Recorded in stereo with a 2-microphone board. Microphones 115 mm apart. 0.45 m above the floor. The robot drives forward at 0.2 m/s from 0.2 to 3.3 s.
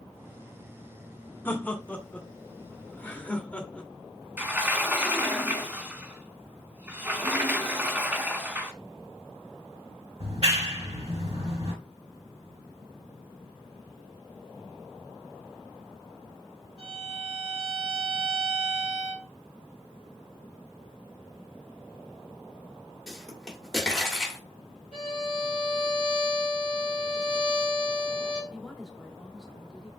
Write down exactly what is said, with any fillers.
Igual es bueno, vamos a ver.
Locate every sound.
1.4 s laughter: 15° left (ahead or behind), 0.8 m
4.4 s a sliding door: 15° right (ahead or behind), 0.5 m
10.2 s a clap: 55° right (ahead or behind), 2.5 m
16.8 s a violin: 45° right (ahead or behind), 2.5 m
23.1 s a pop: centre (ahead or behind), 1.4 m
24.9 s a violin: 60° right (ahead or behind), 2.5 m
28.5 s a woman speaking: 5° right (ahead or behind), 1.5 m